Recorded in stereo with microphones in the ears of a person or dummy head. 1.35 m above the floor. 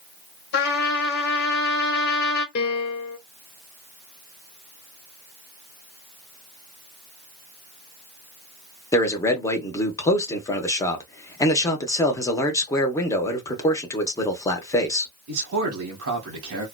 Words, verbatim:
There is a red, white, and blue post in front of the shop, and the shop itself has a large square window out of proportion to its little flat face. It's horridly improper to care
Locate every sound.
0.5 s a trumpet: 50° left (ahead or behind), 1.0 m
2.5 s a piano: 50° left (ahead or behind), 0.9 m
8.9 s a man speaking: 15° left (ahead or behind), 0.7 m
15.3 s a man speaking: 80° right, 0.9 m